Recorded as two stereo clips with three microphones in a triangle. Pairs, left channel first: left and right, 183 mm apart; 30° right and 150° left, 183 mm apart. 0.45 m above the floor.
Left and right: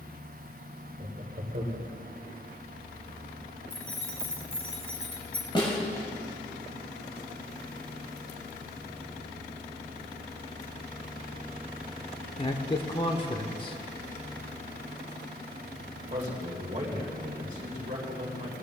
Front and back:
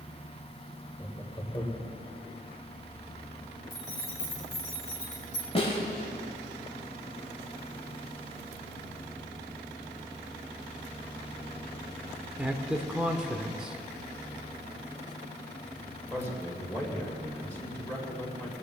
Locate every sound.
1.0 s laughter: 90° right, 2 m
3.7 s keys jangling: 15° right, 2 m
5.5 s a snare drum: 25° left, 2.0 m
12.4 s a man speaking: 70° left, 1.0 m
16.1 s a man speaking: 105° right, 2 m